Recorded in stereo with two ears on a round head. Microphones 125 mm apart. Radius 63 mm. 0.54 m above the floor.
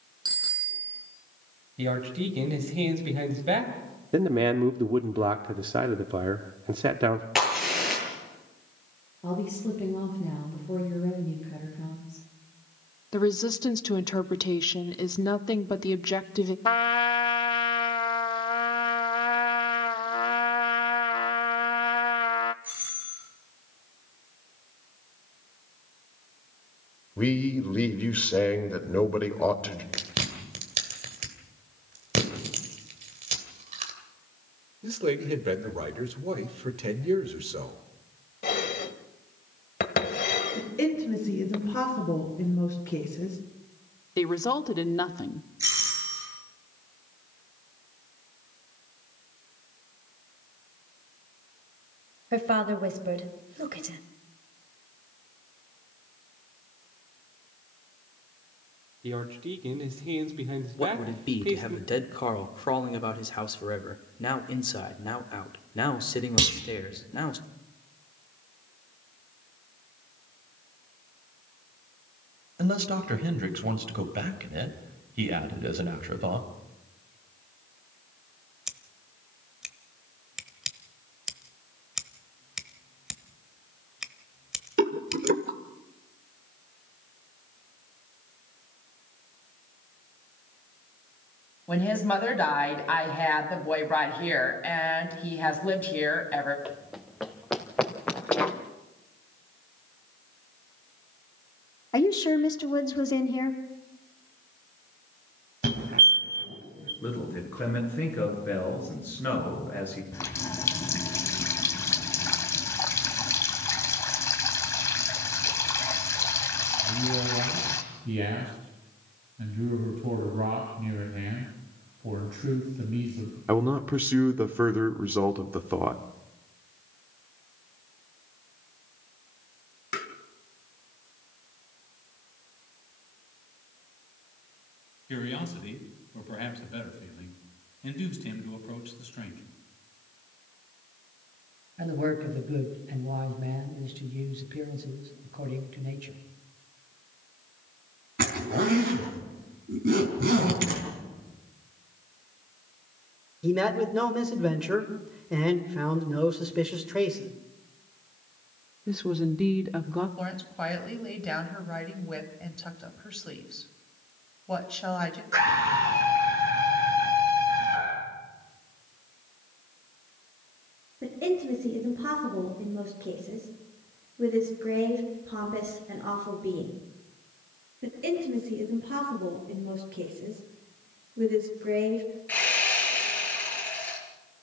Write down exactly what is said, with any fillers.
The archdeacon, his hands behind his back. Then the man moved the wooden block to the side of the fire and sat down. I'll be slipping off now before your revenue cutter comes. The resistance to interpretation is nothing but the objective. We leave you saying that nobody ought to. This lady had been the writer's wife for ten years or so. Intimacy is impossible in most cases. They resulted in nothing. Her father whispered, "Look at him." The archdeacon, his hands behind his back. What would it be to have a dead Carl crawling about his house forever, now inside, now out, now sitting on the stairs, now... Unless Doctor Hendricks wants to go back in it, he added as an afterthought. When his mother died, I had the boy brought here, and he has lived here ever. Are you sure Mister Woods was in here? Little did Clement think of bells and snow as he... Are you all right? He asked, and drew her toward a rock near at hand, for in truth the measles... I will not pursue the further result of the thought. Curiosity, or perhaps a better feeling, induced him to approach the stranger. And the work of the good and wise man is to use appearances according to nature. He met with no misadventure and found no suspicious traces. This was indeed a god. Florence quietly laid down her riding whip and tucked up her sleeves. What shall I do? But intimacy is impossible in most cases with this grave, pompous, and awful being. But intimacy is impossible in most cases with this grave,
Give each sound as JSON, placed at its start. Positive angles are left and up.
{"t": 0.2, "sound": "a bicycle bell", "side_deg": -30, "distance_m": 4.5}
{"t": 1.8, "sound": "a man speaking", "side_deg": -45, "distance_m": 3.5}
{"t": 4.1, "sound": "a man speaking", "side_deg": -35, "distance_m": 0.8}
{"t": 7.3, "sound": "a crack", "side_deg": 0, "distance_m": 8.5}
{"t": 9.2, "sound": "a woman speaking", "side_deg": 15, "distance_m": 10.0}
{"t": 13.1, "sound": "a woman speaking", "side_deg": 30, "distance_m": 0.7}
{"t": 16.6, "sound": "a trumpet", "side_deg": 35, "distance_m": 0.6}
{"t": 22.6, "sound": "a doorbell", "side_deg": -15, "distance_m": 6.5}
{"t": 27.2, "sound": "a man speaking", "side_deg": 10, "distance_m": 2.5}
{"t": 29.9, "sound": "chewing", "side_deg": -50, "distance_m": 3.0}
{"t": 34.8, "sound": "a man speaking", "side_deg": -45, "distance_m": 1.8}
{"t": 38.4, "sound": "dishes clattering", "side_deg": 60, "distance_m": 1.6}
{"t": 40.5, "sound": "a woman speaking", "side_deg": 20, "distance_m": 7.0}
{"t": 44.2, "sound": "a woman speaking", "side_deg": 25, "distance_m": 0.9}
{"t": 45.6, "sound": "a doorbell", "side_deg": -20, "distance_m": 10.0}
{"t": 52.3, "sound": "a woman speaking", "side_deg": -65, "distance_m": 2.5}
{"t": 59.0, "sound": "a man speaking", "side_deg": -40, "distance_m": 1.7}
{"t": 60.8, "sound": "a man speaking", "side_deg": 35, "distance_m": 1.4}
{"t": 66.4, "sound": "a clunk", "side_deg": -35, "distance_m": 2.0}
{"t": 72.6, "sound": "a man speaking", "side_deg": -65, "distance_m": 2.5}
{"t": 78.7, "sound": "scissors", "side_deg": -5, "distance_m": 1.1}
{"t": 84.8, "sound": "a rattle", "side_deg": -60, "distance_m": 1.4}
{"t": 91.7, "sound": "a woman speaking", "side_deg": 10, "distance_m": 3.5}
{"t": 96.7, "sound": "running footsteps", "side_deg": -10, "distance_m": 2.5}
{"t": 101.9, "sound": "a woman speaking", "side_deg": 30, "distance_m": 1.3}
{"t": 105.6, "sound": "a fire alarm", "side_deg": -70, "distance_m": 5.5}
{"t": 107.0, "sound": "a man speaking", "side_deg": 15, "distance_m": 8.5}
{"t": 110.1, "sound": "a running tap", "side_deg": 20, "distance_m": 2.0}
{"t": 116.8, "sound": "a man speaking", "side_deg": -50, "distance_m": 4.0}
{"t": 123.5, "sound": "a man speaking", "side_deg": -15, "distance_m": 0.9}
{"t": 129.9, "sound": "tapping", "side_deg": 75, "distance_m": 2.0}
{"t": 135.1, "sound": "a man speaking", "side_deg": 45, "distance_m": 3.5}
{"t": 141.8, "sound": "a man speaking", "side_deg": -60, "distance_m": 3.5}
{"t": 148.2, "sound": "a zipper", "side_deg": -80, "distance_m": 4.5}
{"t": 153.4, "sound": "a man speaking", "side_deg": -5, "distance_m": 1.9}
{"t": 158.9, "sound": "a woman speaking", "side_deg": -5, "distance_m": 0.9}
{"t": 160.2, "sound": "a woman speaking", "side_deg": 5, "distance_m": 3.5}
{"t": 165.3, "sound": "a scream", "side_deg": -20, "distance_m": 7.5}
{"t": 171.0, "sound": "a woman speaking", "side_deg": -20, "distance_m": 7.5}
{"t": 177.8, "sound": "a woman speaking", "side_deg": -75, "distance_m": 9.5}
{"t": 182.3, "sound": "sawing", "side_deg": 10, "distance_m": 7.0}